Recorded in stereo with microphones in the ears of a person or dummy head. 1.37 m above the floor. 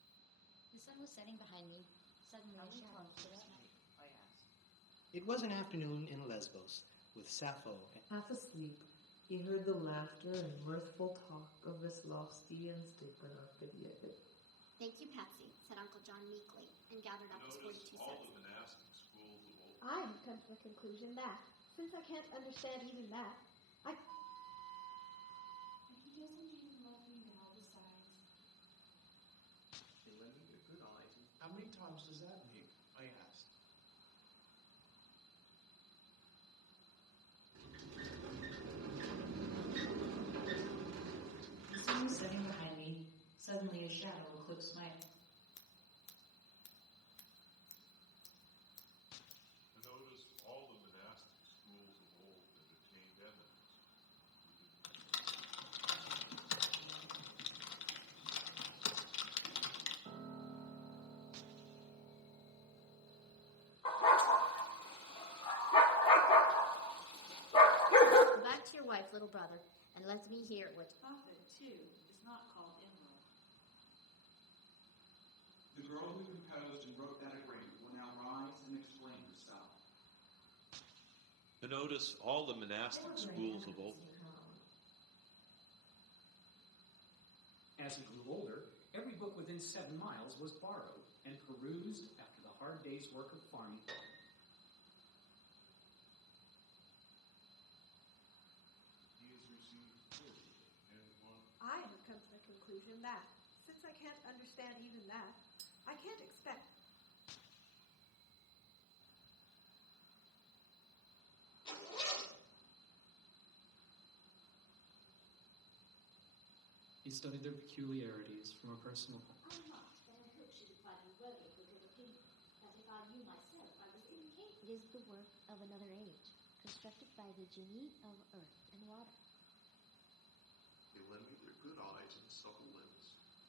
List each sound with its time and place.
0.7 s a woman speaking: 60° left (ahead or behind), 0.9 m; by 3.6 s 35° right (ahead or behind), 1.4 m
2.6 s a woman speaking: 20° left (ahead or behind), 2 m
5.1 s a man speaking: 35° left (ahead or behind), 0.7 m
8.1 s a woman speaking: 75° left (ahead or behind), 1.0 m
14.8 s a woman speaking: 80° right, 1.5 m
17.3 s a man speaking: 55° left (ahead or behind), 5 m
19.8 s a woman speaking: 20° left (ahead or behind), 0.8 m
24.1 s a flute: 55° right (ahead or behind), 1.6 m
25.9 s a woman speaking: 40° left (ahead or behind), 9.5 m
30.1 s a man speaking: 65° left (ahead or behind), 1.5 m
31.4 s a woman speaking: 70° right (ahead or behind), 2 m
37.5 s a sliding door: 65° right (ahead or behind), 1.4 m
41.7 s a woman speaking: 80° left, 7 m
45.0 s scissors: 60° left (ahead or behind), 1.2 m
49.7 s a man speaking: 30° left (ahead or behind), 3 m
54.8 s typing on a keyboard: 70° left (ahead or behind), 1.2 m
60.0 s a piano: 35° right (ahead or behind), 1.8 m
63.9 s a dog barking: 30° left (ahead or behind), 1.6 m
68.3 s a woman speaking: 75° left (ahead or behind), 0.9 m
71.0 s a woman speaking: 80° left, 2.5 m
75.7 s a woman speaking: 80° left, 7.5 m
81.6 s a man speaking: 40° right (ahead or behind), 0.6 m
82.9 s a woman speaking: 85° left, 7 m
87.8 s a man speaking: 65° left (ahead or behind), 2.0 m
93.9 s a piano: 5° right (ahead or behind), 4 m
99.2 s a man speaking: 65° left (ahead or behind), 6.5 m
101.6 s a woman speaking: 50° left (ahead or behind), 0.9 m
105.6 s tapping: 60° right (ahead or behind), 0.7 m
111.7 s a zipper: 30° left (ahead or behind), 2.0 m
117.0 s a man speaking: 60° right (ahead or behind), 1.9 m
119.4 s a woman speaking: 35° left (ahead or behind), 3.5 m
124.6 s a woman speaking: 5° right (ahead or behind), 0.6 m
130.9 s a man speaking: 80° left, 2.5 m